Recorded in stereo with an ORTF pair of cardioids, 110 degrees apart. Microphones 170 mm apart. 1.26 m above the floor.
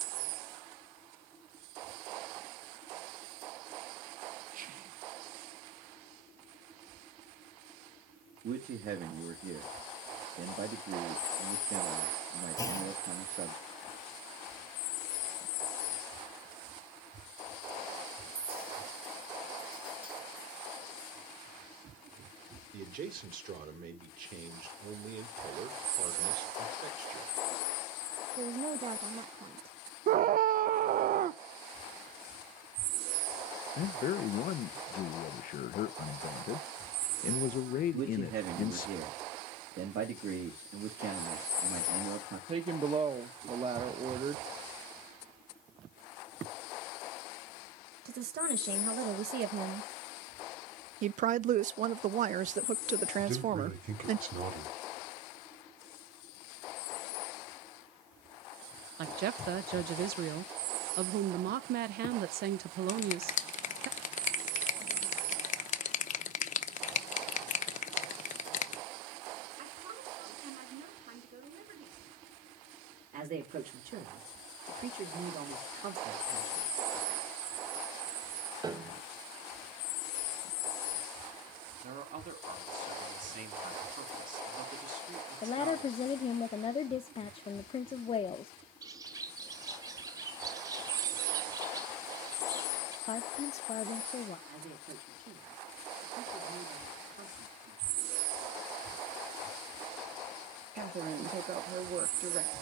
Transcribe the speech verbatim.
Would to heaven you were here, then by degrees understand I might end the final subject. The adjacent strata may be changed only in color, hardness, and texture. There is no doubt on that point. That very one, Juliet assured her, undaunted, and was arrayed Would in it. Heaven in was here. Then by degrees, and with gentleness, you might enter upon. Take him below, the latter ordered. It is astonishing how little we see of him. He pried loose one of the wires that hooked to the transformer. I didn't really think it's naughty. Like Jephthah, judge of Israel, of whom the mock-mad Hamlet sang to Polonius. As they approach maturity, the creatures need almost constant attention. There are other arts serving the same kind of purpose, but the discreet... The latter presented him with another dispatch from the Prince of Wales. Five pence farthing for what? As they approach maturity, the creatures need almost constant attention. Catherine took up her work directly.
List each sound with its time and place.
4.5 s whispering: 55° right, 1.2 m
8.4 s a man speaking: 60° right, 1.8 m
12.6 s a clunk: 20° left, 0.9 m
18.4 s a clink: 30° right, 1.9 m
22.7 s a man speaking: 55° right, 3 m
28.4 s a woman speaking: 35° right, 1.0 m
30.1 s a scream: 55° right, 0.8 m
33.8 s a man speaking: 55° left, 0.6 m
37.9 s a man speaking: 70° right, 2.5 m
42.5 s a woman speaking: 30° right, 1.2 m
48.0 s a woman speaking: 70° right, 1.6 m
51.0 s a woman speaking: 50° right, 0.5 m
53.2 s a man speaking: 50° right, 3.5 m
59.0 s a woman speaking: 65° right, 0.9 m
62.9 s a finger snap: 45° left, 0.9 m
69.6 s a woman speaking: 50° right, 4.5 m
73.1 s a man speaking: 55° right, 3 m
78.6 s a piano: 25° right, 1.0 m
81.8 s a man speaking: 50° right, 4 m
85.4 s a woman speaking: 35° left, 0.9 m
88.8 s a bird: 20° right, 1.0 m
93.1 s a woman speaking: 40° left, 0.9 m
94.5 s a man speaking: 55° right, 2.5 m
100.8 s a woman speaking: 55° right, 1.9 m